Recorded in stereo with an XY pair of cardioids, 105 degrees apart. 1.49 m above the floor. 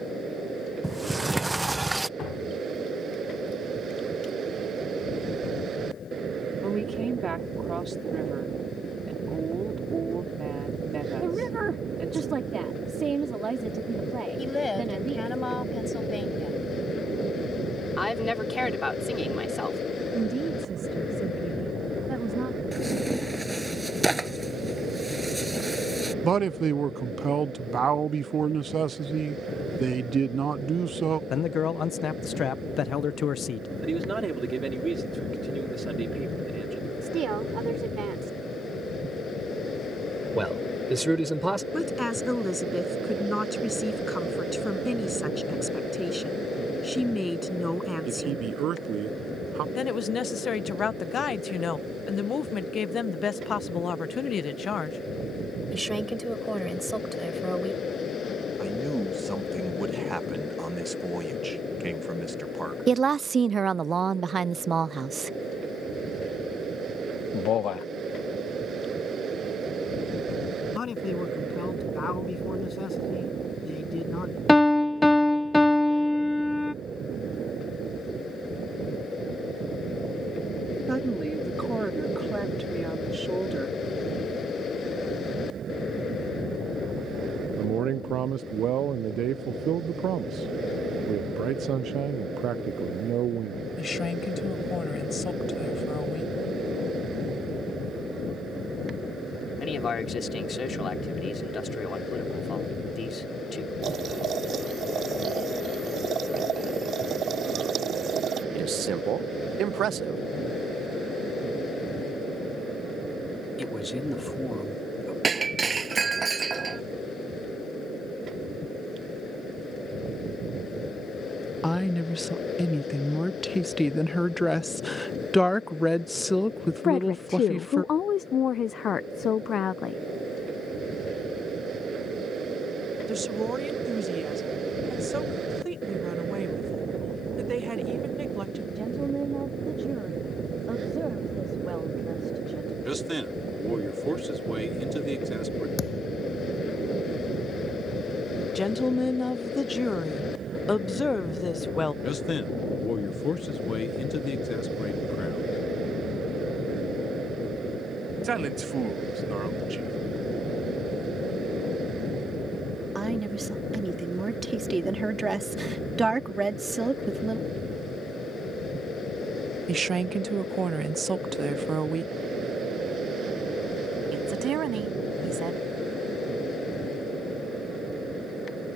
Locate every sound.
0.8 s a sliding door: 15° right
2.2 s dripping: 65° left
6.6 s a woman speaking: 40° right
11.2 s a woman speaking: 40° right
14.4 s a woman speaking: 25° left
18.0 s a woman speaking: 15° left
20.1 s a woman speaking: 40° right
22.7 s tearing paper: 10° right
26.2 s a man speaking: 45° right
31.3 s a man speaking: 60° left
33.8 s a man speaking: 30° right
37.0 s a woman speaking: 60° right
40.4 s a man speaking: 10° right
41.7 s a woman speaking: 10° left
48.0 s a man speaking: 65° right
49.8 s a woman speaking: 50° left
55.7 s a woman speaking: 5° right
58.6 s a man speaking: 10° right
62.9 s a woman speaking: 40° right
67.3 s a man speaking: 65° left
70.7 s a man speaking: 40° left
74.5 s a piano: 10° left
80.9 s a woman speaking: 20° right
87.6 s a man speaking: 65° right
93.8 s a woman speaking: 40° left
99.6 s a man speaking: 45° left
103.8 s boiling: 55° right
108.5 s a man speaking: 65° right
113.6 s a man speaking: 10° left
115.2 s breaking glass: 30° right
121.6 s a woman speaking: 10° left
126.8 s a woman speaking: 50° left
133.1 s a woman speaking: 35° right
138.8 s a woman speaking: 35° right
142.8 s a man speaking: 20° right
145.8 s a thud: 50° left
148.6 s a woman speaking: 25° left
152.0 s a man speaking: 45° left
158.2 s a man speaking: 50° right
162.9 s a woman speaking: 25° right
169.7 s a woman speaking: 40° right
174.1 s a woman speaking: 70° right